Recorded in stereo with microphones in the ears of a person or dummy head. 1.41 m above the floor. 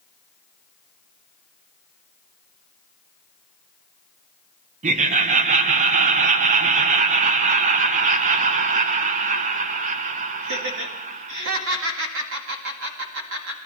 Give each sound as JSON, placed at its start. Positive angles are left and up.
{"t": 4.8, "sound": "laughter", "side_deg": -40, "distance_m": 0.8}
{"t": 10.4, "sound": "laughter", "side_deg": -70, "distance_m": 2.0}